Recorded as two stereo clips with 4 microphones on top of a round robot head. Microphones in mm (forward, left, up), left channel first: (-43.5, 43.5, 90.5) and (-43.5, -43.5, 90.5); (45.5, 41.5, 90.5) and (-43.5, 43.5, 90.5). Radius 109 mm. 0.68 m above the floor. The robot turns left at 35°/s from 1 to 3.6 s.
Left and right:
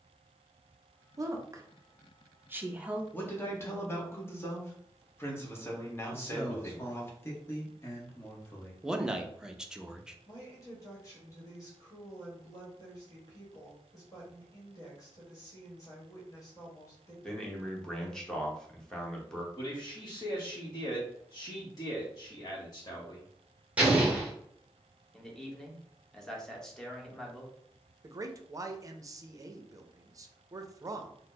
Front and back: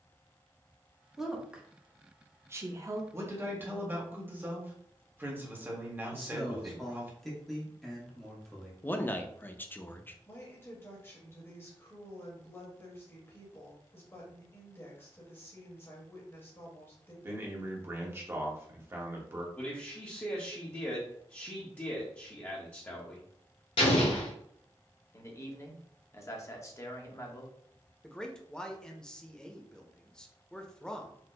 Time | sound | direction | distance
1.2 | a woman speaking | 95° right | 0.8 m
3.1 | a man speaking | 145° left | 1.3 m
6.1 | a man speaking | 85° left | 1.1 m
8.8 | a man speaking | 20° right | 0.5 m
10.3 | a woman speaking | 55° left | 1.3 m
17.2 | a man speaking | 165° left | 1.2 m
19.6 | a man speaking | 60° left | 1.0 m
23.8 | an explosion | 10° right | 0.6 m
25.1 | a man speaking | 10° left | 1.0 m
28.0 | a man speaking | 80° right | 0.6 m